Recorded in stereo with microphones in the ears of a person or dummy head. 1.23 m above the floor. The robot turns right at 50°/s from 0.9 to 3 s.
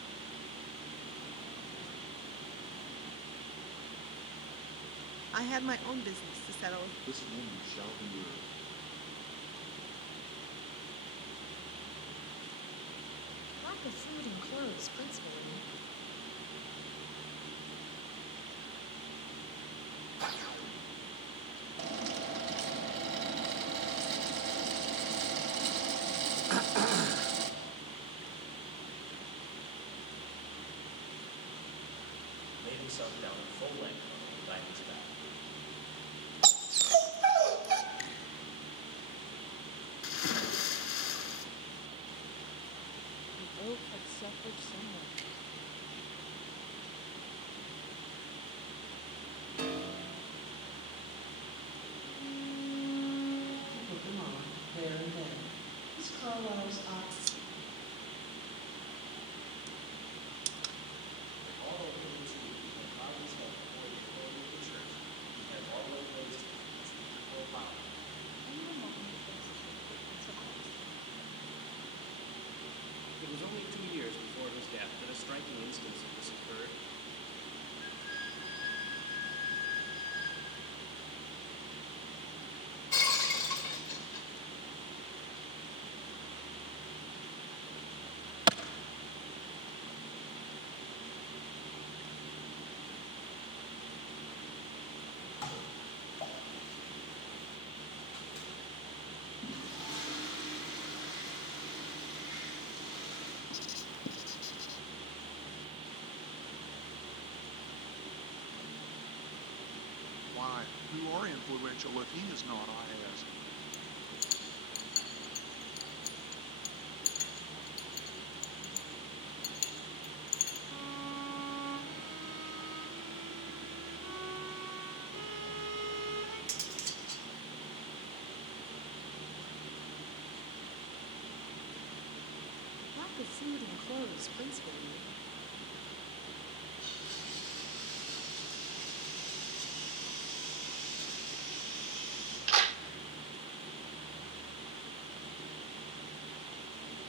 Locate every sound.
5.3 s a woman speaking: 60° right (ahead or behind), 0.5 m
7.1 s a man speaking: 25° right (ahead or behind), 2 m
13.6 s a woman speaking: 80° left, 1.1 m
20.2 s a whoosh: 60° right (ahead or behind), 2 m
21.8 s a drill: 60° right (ahead or behind), 2.5 m
26.5 s throat clearing: 55° right (ahead or behind), 0.6 m
32.5 s a man speaking: 65° right (ahead or behind), 6.5 m
36.4 s a dog barking: 50° right (ahead or behind), 1.7 m
38.0 s a camera shutter: 65° left (ahead or behind), 7.5 m
40.0 s a splash: 75° left (ahead or behind), 2 m
43.4 s a woman speaking: 20° left (ahead or behind), 0.6 m
45.2 s a camera shutter: 85° right, 5.5 m
49.6 s a piano: 45° right (ahead or behind), 2 m
52.0 s a violin: 25° left (ahead or behind), 8 m
53.7 s a woman speaking: 25° right (ahead or behind), 8.5 m
57.1 s a pop: 65° right (ahead or behind), 0.6 m
61.4 s a man speaking: 70° right (ahead or behind), 7.5 m
68.4 s a woman speaking: 20° right (ahead or behind), 3 m
73.2 s a man speaking: 60° right (ahead or behind), 3 m
77.8 s a flute: 10° left (ahead or behind), 9 m
82.9 s breaking glass: 15° left (ahead or behind), 3 m
88.5 s a clap: 25° right (ahead or behind), 0.7 m
95.4 s dishes clattering: 30° left (ahead or behind), 5 m
99.4 s a toilet flushing: 20° right (ahead or behind), 8 m
103.5 s writing: 70° left (ahead or behind), 1.0 m
110.3 s a man speaking: 70° right (ahead or behind), 0.7 m
113.7 s a rattle: 75° left (ahead or behind), 3 m
120.7 s a violin: 80° right, 3 m
126.5 s cutlery clinking: 50° right (ahead or behind), 0.8 m
132.9 s a woman speaking: 70° right (ahead or behind), 2.0 m
136.8 s a blender: 40° right (ahead or behind), 8.5 m
142.5 s a clap: 30° right (ahead or behind), 0.6 m